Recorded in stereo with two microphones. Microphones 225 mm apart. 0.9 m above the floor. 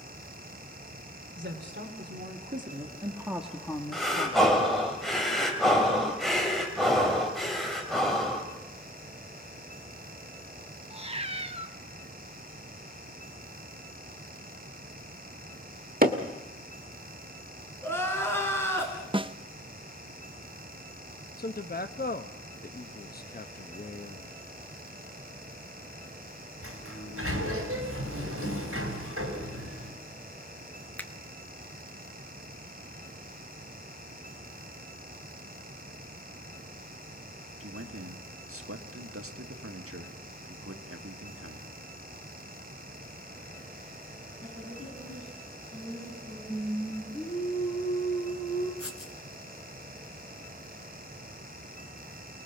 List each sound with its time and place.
1.4 s a woman speaking: 55° right (ahead or behind), 3 m; by 4.5 s 40° left (ahead or behind), 1.6 m
3.9 s breathing: centre (ahead or behind), 2.5 m
10.9 s a cat meowing: 25° right (ahead or behind), 0.8 m
16.0 s hammering: 45° right (ahead or behind), 1.4 m
17.8 s crying: 10° left (ahead or behind), 2.5 m
19.1 s a snare drum: 25° right (ahead or behind), 0.6 m
21.4 s a man speaking: 45° left (ahead or behind), 0.7 m
26.6 s a sliding door: 75° right (ahead or behind), 4 m
31.0 s a finger snap: 10° left (ahead or behind), 1.0 m
37.6 s a man speaking: 75° right (ahead or behind), 1.4 m
44.4 s a woman speaking: 25° left (ahead or behind), 7.5 m
46.5 s singing: 20° left (ahead or behind), 8.5 m
48.8 s writing: 75° left (ahead or behind), 1.7 m